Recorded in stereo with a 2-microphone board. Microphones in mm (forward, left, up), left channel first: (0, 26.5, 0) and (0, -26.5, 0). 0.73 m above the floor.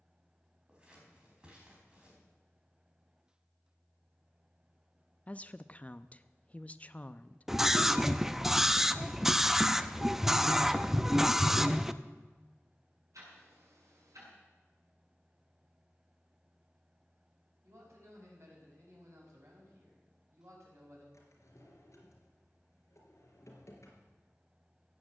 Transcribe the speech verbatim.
As for the Count, he was charmed. You ought to know him better than anyone else around here. You ought to know whether...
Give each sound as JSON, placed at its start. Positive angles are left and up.
{"t": 0.7, "sound": "scissors", "side_deg": -15, "distance_m": 4.5}
{"t": 5.3, "sound": "a woman speaking", "side_deg": 25, "distance_m": 0.5}
{"t": 7.5, "sound": "a scream", "side_deg": -10, "distance_m": 0.7}
{"t": 13.1, "sound": "ticking", "side_deg": -85, "distance_m": 7.0}
{"t": 17.6, "sound": "a man speaking", "side_deg": -65, "distance_m": 6.0}
{"t": 21.1, "sound": "a drawer", "side_deg": 65, "distance_m": 3.5}